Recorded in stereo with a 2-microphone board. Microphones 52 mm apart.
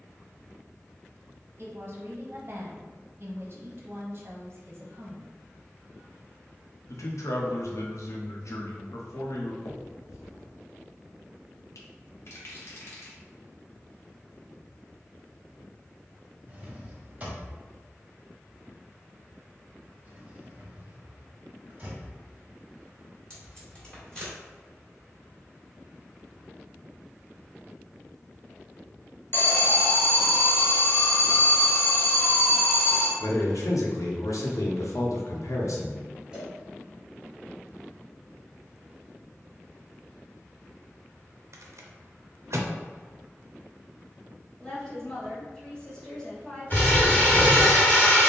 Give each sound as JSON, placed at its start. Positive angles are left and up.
{"t": 1.6, "sound": "a woman speaking", "side_deg": -45, "distance_m": 0.9}
{"t": 6.9, "sound": "a man speaking", "side_deg": 70, "distance_m": 0.8}
{"t": 9.7, "sound": "a finger snap", "side_deg": 80, "distance_m": 0.6}
{"t": 12.3, "sound": "a rattle", "side_deg": 50, "distance_m": 1.0}
{"t": 16.5, "sound": "a drawer", "side_deg": -30, "distance_m": 1.0}
{"t": 23.3, "sound": "tape being pulled", "side_deg": 15, "distance_m": 1.8}
{"t": 29.3, "sound": "an alarm", "side_deg": 45, "distance_m": 0.6}
{"t": 33.2, "sound": "a man speaking", "side_deg": 85, "distance_m": 0.9}
{"t": 36.3, "sound": "a cowbell", "side_deg": -15, "distance_m": 1.3}
{"t": 41.5, "sound": "a rattle", "side_deg": -65, "distance_m": 0.5}
{"t": 44.6, "sound": "a woman speaking", "side_deg": 15, "distance_m": 1.4}
{"t": 46.7, "sound": "crumpling", "side_deg": 35, "distance_m": 1.9}